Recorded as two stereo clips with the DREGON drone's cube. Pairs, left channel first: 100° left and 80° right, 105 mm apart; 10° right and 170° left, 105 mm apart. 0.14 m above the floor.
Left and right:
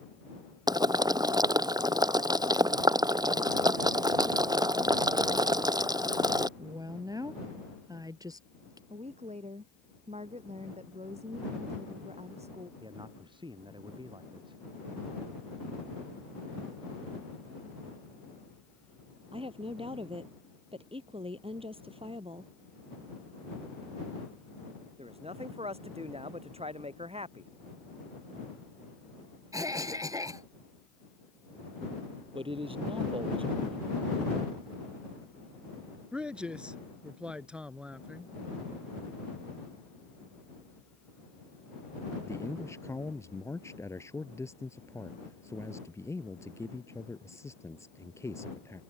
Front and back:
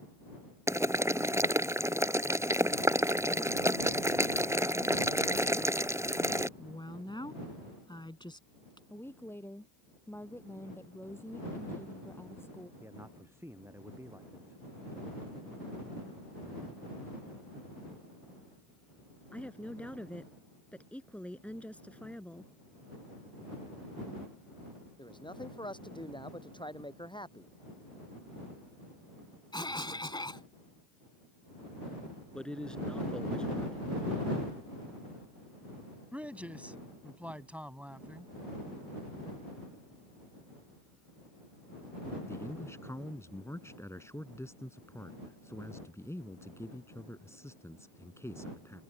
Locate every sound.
0.7 s boiling: 125° right
6.6 s a woman speaking: 40° right
8.9 s a woman speaking: 80° right
12.8 s a man speaking: 120° right
19.3 s a woman speaking: 90° right
25.0 s a man speaking: 55° right
29.5 s a cough: 35° right
32.4 s a man speaking: 95° right
36.1 s a man speaking: 140° right
42.2 s a man speaking: 45° left